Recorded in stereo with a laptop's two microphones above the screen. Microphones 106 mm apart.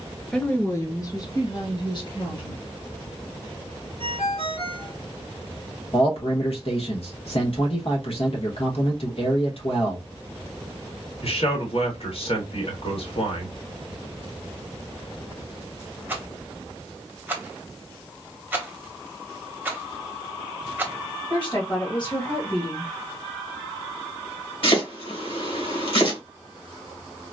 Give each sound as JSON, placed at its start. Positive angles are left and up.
{"t": 0.3, "sound": "a woman speaking", "side_deg": 5, "distance_m": 0.6}
{"t": 4.0, "sound": "a ringtone", "side_deg": 70, "distance_m": 2.5}
{"t": 5.9, "sound": "a man speaking", "side_deg": 65, "distance_m": 1.0}
{"t": 11.2, "sound": "a man speaking", "side_deg": 65, "distance_m": 1.4}
{"t": 16.1, "sound": "a rattle", "side_deg": -15, "distance_m": 0.8}
{"t": 21.3, "sound": "a woman speaking", "side_deg": 45, "distance_m": 1.3}
{"t": 24.6, "sound": "chopping", "side_deg": 55, "distance_m": 1.4}